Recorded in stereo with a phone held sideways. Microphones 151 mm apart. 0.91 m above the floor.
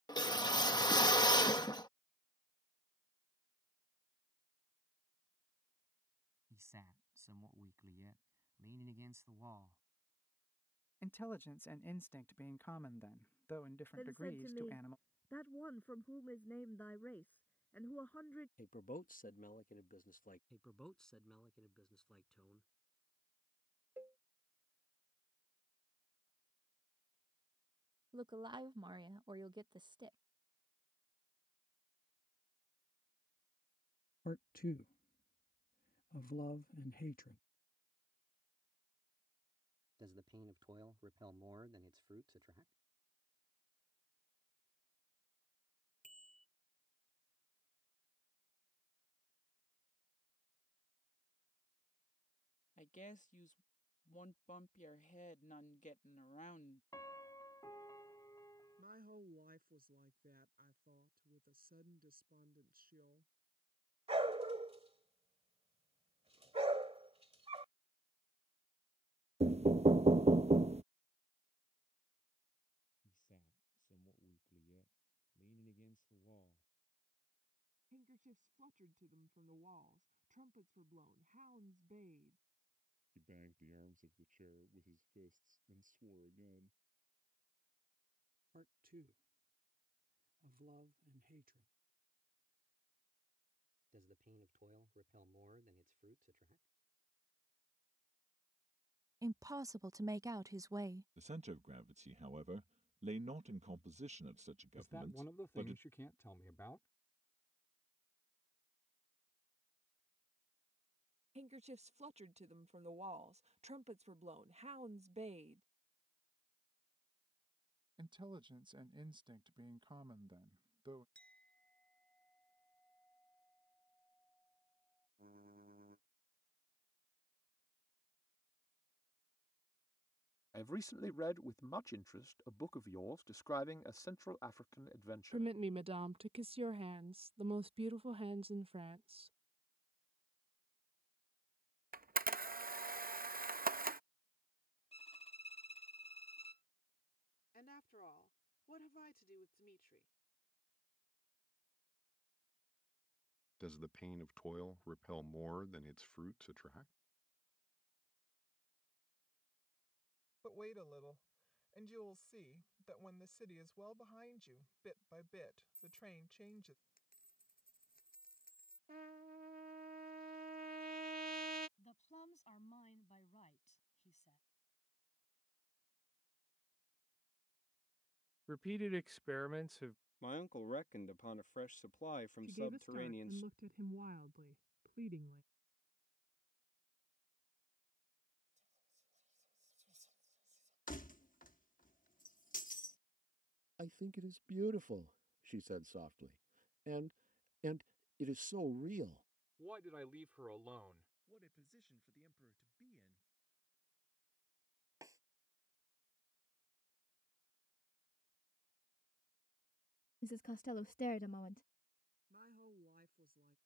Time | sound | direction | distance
0.1 | a whoosh | 30° left (ahead or behind) | ?
6.5 | a man speaking | 20° right (ahead or behind) | ?
11.0 | a man speaking | 15° left (ahead or behind) | ?
14.0 | a woman speaking | 10° left (ahead or behind) | ?
18.6 | a man speaking | 65° left (ahead or behind) | ?
20.5 | a man speaking | 5° left (ahead or behind) | ?
24.0 | a cowbell | 15° right (ahead or behind) | ?
28.1 | a woman speaking | 30° right (ahead or behind) | ?
34.2 | a man speaking | 75° left (ahead or behind) | ?
40.0 | a man speaking | 30° right (ahead or behind) | ?
46.0 | a bicycle bell | 55° left (ahead or behind) | ?
52.8 | a woman speaking | 55° left (ahead or behind) | ?
56.9 | a piano | 25° left (ahead or behind) | ?
58.8 | a woman speaking | 80° right | ?
64.1 | a dog barking | 40° right (ahead or behind) | ?
69.4 | knocking | 45° right (ahead or behind) | ?
73.0 | a man speaking | 60° left (ahead or behind) | ?
77.9 | a woman speaking | 60° right (ahead or behind) | ?
83.2 | a man speaking | 60° right (ahead or behind) | ?
88.5 | a man speaking | 75° right (ahead or behind) | ?
93.9 | a man speaking | 70° right (ahead or behind) | ?
99.2 | a woman speaking | 25° right (ahead or behind) | ?
101.2 | a man speaking | 50° right (ahead or behind) | ?
104.8 | a man speaking | 15° left (ahead or behind) | ?
111.3 | a woman speaking | 50° right (ahead or behind) | ?
118.0 | a man speaking | 35° right (ahead or behind) | ?
121.2 | a clink | 10° left (ahead or behind) | ?
125.2 | typing on a keyboard | 75° right (ahead or behind) | ?
130.5 | a man speaking | 25° left (ahead or behind) | ?
135.3 | a woman speaking | 40° right (ahead or behind) | ?
141.9 | a camera shutter | 80° right | ?
144.9 | a violin | 45° left (ahead or behind) | ?
147.5 | a woman speaking | 80° left | ?
153.6 | a man speaking | 5° left (ahead or behind) | ?
160.4 | a woman speaking | 5° left (ahead or behind) | ?
165.8 | a dropped coin | 80° left | ?
168.9 | a trumpet | 75° right (ahead or behind) | ?
171.8 | a woman speaking | 50° left (ahead or behind) | ?
178.5 | a man speaking | centre (ahead or behind) | ?
180.2 | a man speaking | 60° left (ahead or behind) | ?
182.4 | a woman speaking | 85° right | ?
188.6 | whispering | 55° right (ahead or behind) | ?
190.9 | keys jangling | 65° left (ahead or behind) | ?
193.8 | a man speaking | 65° right (ahead or behind) | ?
199.6 | a man speaking | 10° right (ahead or behind) | ?
201.3 | a man speaking | centre (ahead or behind) | ?
205.0 | a snare drum | 20° right (ahead or behind) | ?
210.2 | a woman speaking | 65° left (ahead or behind) | ?
212.3 | a woman speaking | 90° right | ?